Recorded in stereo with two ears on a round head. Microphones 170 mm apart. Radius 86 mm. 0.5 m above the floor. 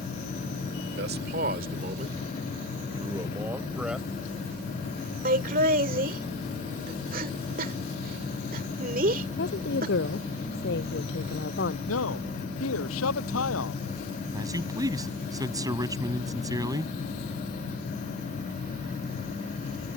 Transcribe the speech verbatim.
Bess paused a moment, drew a long breath. Are you crazy? Me? Mustn't be a girl, save you're taking our bond. No. Here, shove a tie off. As you please, said Sir Richmond sincerely.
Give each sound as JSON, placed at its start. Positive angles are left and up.
{"t": 1.0, "sound": "a man speaking", "side_deg": -60}
{"t": 5.2, "sound": "laughter", "side_deg": -45}
{"t": 9.4, "sound": "a woman speaking", "side_deg": 65}
{"t": 11.9, "sound": "a man speaking", "side_deg": 85}
{"t": 14.3, "sound": "a man speaking", "side_deg": -20}